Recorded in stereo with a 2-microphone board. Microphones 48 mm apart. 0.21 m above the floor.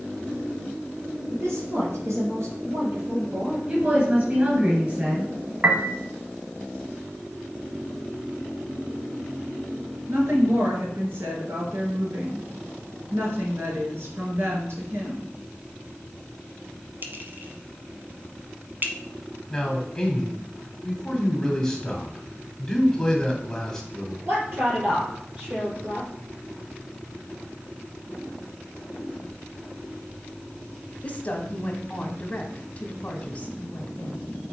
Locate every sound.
1.3 s a woman speaking: 70° right (ahead or behind), 3.5 m; by 3.6 s 65° right (ahead or behind), 5 m
3.7 s a woman speaking: 30° right (ahead or behind), 3.5 m
5.6 s a piano: 40° right (ahead or behind), 0.9 m
10.1 s a woman speaking: 65° right (ahead or behind), 3 m
17.0 s a clink: 45° right (ahead or behind), 1.1 m
19.5 s a man speaking: 10° left (ahead or behind), 1.6 m
24.2 s a woman speaking: 50° right (ahead or behind), 4.5 m
31.0 s a woman speaking: 30° left (ahead or behind), 1.1 m